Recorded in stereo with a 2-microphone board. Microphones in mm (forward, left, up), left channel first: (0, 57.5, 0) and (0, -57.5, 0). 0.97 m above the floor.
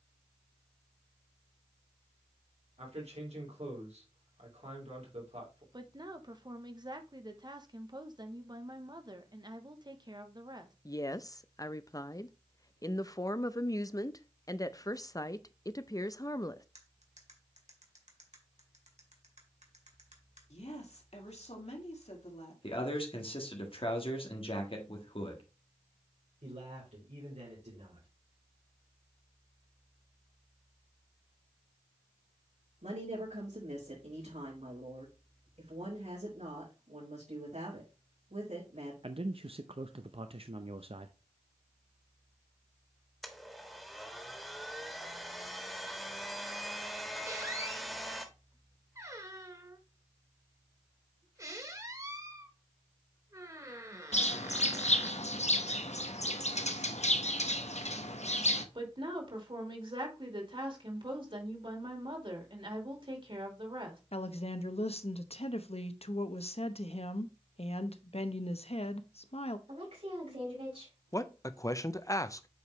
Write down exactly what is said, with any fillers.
After changing clothes, I climbed onto the platform. But now perform exactly the task imposed on you by my mother, and I will take care of the rest. Yes, I replied, in the form of amusement, and at first sight it appears harmless. Yes, ever so many, said the lad. The others consisted of trousers and jacket with hood. He laughed, and even then it did not. Money never comes amiss at any time, my lord. If one has it not, one must do without it. With it, man... And didn't you sit close to the partition on your side? But now perform exactly the task imposed on you by my mother, and I will take care of the rest. Alexander listened attentively to what was said to him, and, bending his head, smiled. Alexei Alexandrovich. What a question to ask!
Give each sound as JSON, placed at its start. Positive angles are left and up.
{"t": 2.8, "sound": "a man speaking", "side_deg": -70, "distance_m": 3.5}
{"t": 5.7, "sound": "a woman speaking", "side_deg": -40, "distance_m": 1.1}
{"t": 10.8, "sound": "a woman speaking", "side_deg": 30, "distance_m": 0.5}
{"t": 16.8, "sound": "cutlery clinking", "side_deg": -80, "distance_m": 2.5}
{"t": 20.5, "sound": "a woman speaking", "side_deg": 65, "distance_m": 2.5}
{"t": 22.6, "sound": "a man speaking", "side_deg": 55, "distance_m": 1.6}
{"t": 26.4, "sound": "a man speaking", "side_deg": -80, "distance_m": 3.5}
{"t": 32.8, "sound": "a woman speaking", "side_deg": -85, "distance_m": 4.0}
{"t": 39.0, "sound": "a man speaking", "side_deg": -55, "distance_m": 0.6}
{"t": 43.2, "sound": "a blender", "side_deg": 0, "distance_m": 1.5}
{"t": 47.2, "sound": "a squeak", "side_deg": -30, "distance_m": 1.2}
{"t": 54.1, "sound": "a bird", "side_deg": 75, "distance_m": 0.8}
{"t": 58.8, "sound": "a woman speaking", "side_deg": -50, "distance_m": 2.5}
{"t": 64.1, "sound": "a woman speaking", "side_deg": 60, "distance_m": 0.8}
{"t": 69.7, "sound": "a woman speaking", "side_deg": -65, "distance_m": 4.5}
{"t": 71.1, "sound": "a man speaking", "side_deg": 25, "distance_m": 0.6}